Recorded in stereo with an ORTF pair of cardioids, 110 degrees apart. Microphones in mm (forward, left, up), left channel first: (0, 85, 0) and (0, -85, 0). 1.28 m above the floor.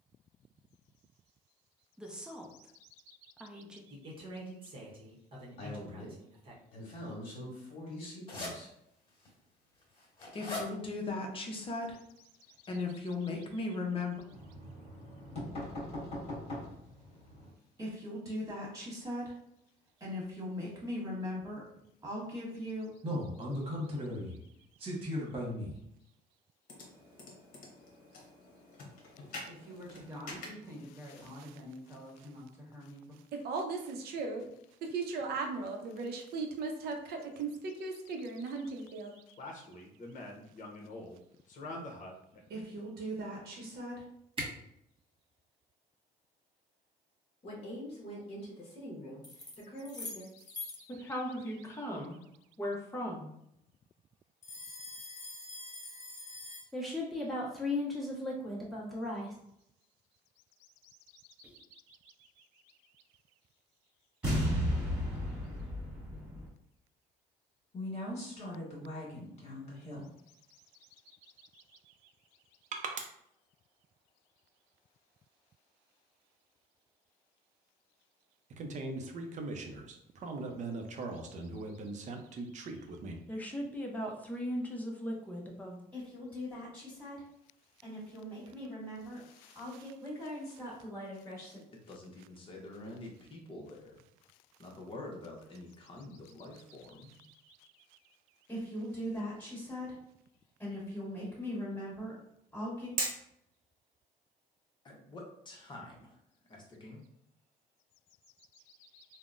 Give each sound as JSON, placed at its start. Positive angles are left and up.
{"t": 2.0, "sound": "a woman speaking", "azimuth_deg": -5, "distance_m": 0.6}
{"t": 3.9, "sound": "a man speaking", "azimuth_deg": -30, "distance_m": 0.9}
{"t": 5.6, "sound": "a man speaking", "azimuth_deg": 40, "distance_m": 1.5}
{"t": 8.3, "sound": "a zipper", "azimuth_deg": 30, "distance_m": 1.5}
{"t": 10.3, "sound": "a woman speaking", "azimuth_deg": 35, "distance_m": 0.7}
{"t": 14.3, "sound": "knocking", "azimuth_deg": 40, "distance_m": 1.4}
{"t": 17.8, "sound": "a woman speaking", "azimuth_deg": -20, "distance_m": 1.5}
{"t": 23.0, "sound": "a man speaking", "azimuth_deg": -35, "distance_m": 1.2}
{"t": 26.7, "sound": "typing on a keyboard", "azimuth_deg": 55, "distance_m": 1.0}
{"t": 29.5, "sound": "a woman speaking", "azimuth_deg": -20, "distance_m": 1.2}
{"t": 33.3, "sound": "a woman speaking", "azimuth_deg": -70, "distance_m": 0.7}
{"t": 39.4, "sound": "a man speaking", "azimuth_deg": 50, "distance_m": 0.8}
{"t": 42.5, "sound": "a woman speaking", "azimuth_deg": -65, "distance_m": 0.8}
{"t": 44.4, "sound": "a camera shutter", "azimuth_deg": -30, "distance_m": 1.3}
{"t": 47.4, "sound": "a woman speaking", "azimuth_deg": 35, "distance_m": 1.0}
{"t": 49.2, "sound": "keys jangling", "azimuth_deg": 25, "distance_m": 0.8}
{"t": 50.9, "sound": "a woman speaking", "azimuth_deg": 15, "distance_m": 0.8}
{"t": 54.4, "sound": "a bell", "azimuth_deg": 40, "distance_m": 0.7}
{"t": 56.7, "sound": "a woman speaking", "azimuth_deg": 0, "distance_m": 1.2}
{"t": 61.4, "sound": "whispering", "azimuth_deg": -10, "distance_m": 0.7}
{"t": 64.2, "sound": "an explosion", "azimuth_deg": -10, "distance_m": 1.8}
{"t": 67.7, "sound": "a woman speaking", "azimuth_deg": 40, "distance_m": 1.7}
{"t": 72.7, "sound": "crushing", "azimuth_deg": -45, "distance_m": 0.5}
{"t": 78.5, "sound": "a man speaking", "azimuth_deg": -45, "distance_m": 0.6}
{"t": 83.3, "sound": "a woman speaking", "azimuth_deg": 10, "distance_m": 0.7}
{"t": 85.9, "sound": "a woman speaking", "azimuth_deg": 5, "distance_m": 1.5}
{"t": 90.0, "sound": "a woman speaking", "azimuth_deg": 20, "distance_m": 1.4}
{"t": 91.7, "sound": "a man speaking", "azimuth_deg": 30, "distance_m": 0.9}
{"t": 98.5, "sound": "a woman speaking", "azimuth_deg": 10, "distance_m": 1.4}
{"t": 103.0, "sound": "hammering", "azimuth_deg": -55, "distance_m": 0.9}
{"t": 104.8, "sound": "a man speaking", "azimuth_deg": 30, "distance_m": 0.9}